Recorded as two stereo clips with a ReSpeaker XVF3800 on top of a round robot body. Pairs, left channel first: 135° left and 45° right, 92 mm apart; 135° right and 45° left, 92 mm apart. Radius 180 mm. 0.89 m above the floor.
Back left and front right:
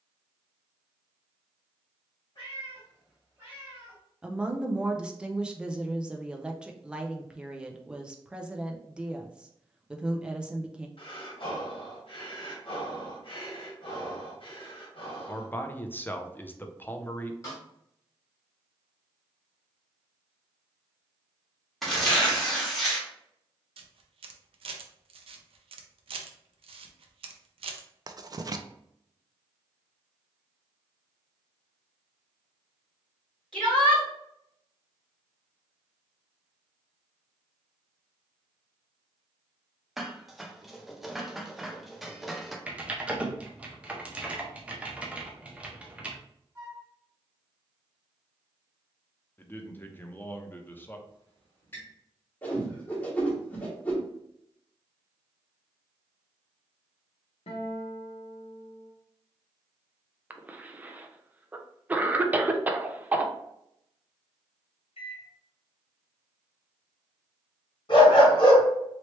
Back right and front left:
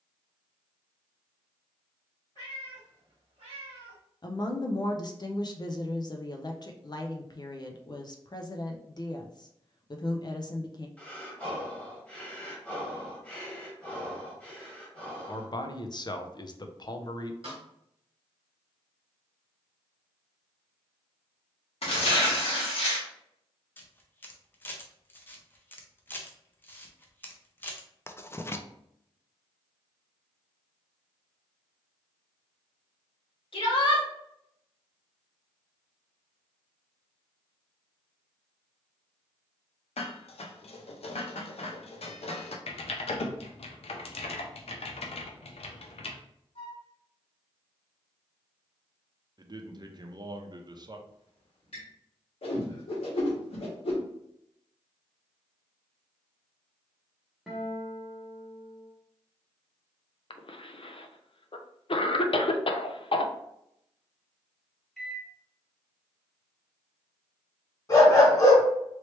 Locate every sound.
2.4 s a cat meowing: straight behind, 0.9 m; by 4.0 s 15° left, 1.1 m
4.2 s a woman speaking: 120° right, 0.7 m
11.0 s breathing: 150° left, 1.4 m
15.3 s a man speaking: 160° right, 0.7 m
17.4 s a snare drum: 75° left, 1.0 m
21.8 s tearing paper: 135° right, 1.6 m
23.8 s a camera shutter: 65° right, 0.6 m
28.1 s writing: 80° right, 0.6 m
33.5 s a shout: 140° right, 1.6 m
40.0 s dishes clattering: 135° right, 0.6 m
42.7 s typing on a keyboard: 120° right, 0.6 m
46.5 s a flute: 120° right, 1.9 m
49.4 s a man speaking: 70° left, 0.8 m
51.1 s a squeak: 160° right, 1.6 m
52.4 s a whoosh: 150° right, 1.5 m
57.5 s a guitar: 130° left, 0.7 m
60.3 s a cough: 115° right, 0.7 m
65.0 s a microwave: 135° left, 1.0 m
67.9 s a dog barking: 170° left, 2 m